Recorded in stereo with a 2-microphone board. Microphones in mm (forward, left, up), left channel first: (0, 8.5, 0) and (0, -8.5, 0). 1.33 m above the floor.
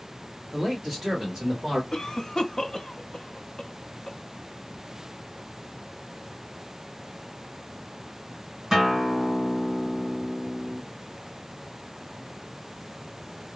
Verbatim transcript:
The late disturbance in the far...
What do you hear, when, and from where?
0.5 s a man speaking: 15° right (ahead or behind), 2 m; by 1.8 s 30° right (ahead or behind), 1.2 m
1.9 s a cough: 50° left (ahead or behind), 0.7 m
8.7 s a guitar: 15° right (ahead or behind), 2 m